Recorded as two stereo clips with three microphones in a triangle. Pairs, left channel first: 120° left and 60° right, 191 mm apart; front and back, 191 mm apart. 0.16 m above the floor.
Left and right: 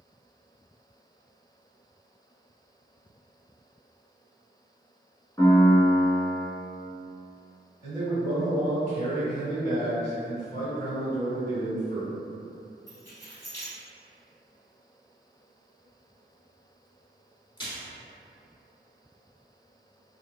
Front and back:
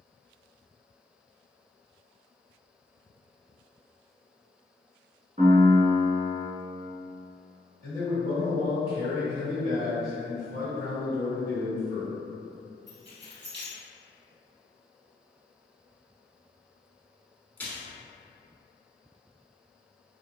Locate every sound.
5.4 s a piano: 175° right, 1.3 m
7.8 s a man speaking: 155° left, 1.8 m
12.9 s keys jangling: 170° right, 2.0 m
17.6 s a splash: 75° left, 0.8 m